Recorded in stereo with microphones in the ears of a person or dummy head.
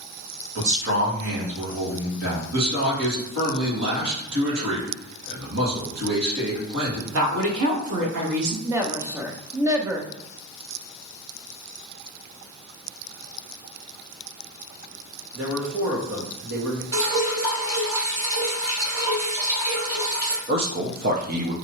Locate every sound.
0.6 s a man speaking: 65° right (ahead or behind), 2.0 m
2.5 s a man speaking: 75° right (ahead or behind), 2.5 m
7.1 s a woman speaking: 65° right (ahead or behind), 2.5 m
8.6 s a woman speaking: 15° right (ahead or behind), 0.8 m
15.3 s a man speaking: 55° right (ahead or behind), 1.5 m
16.9 s dripping: 15° right (ahead or behind), 2 m
20.5 s a man speaking: 45° right (ahead or behind), 0.7 m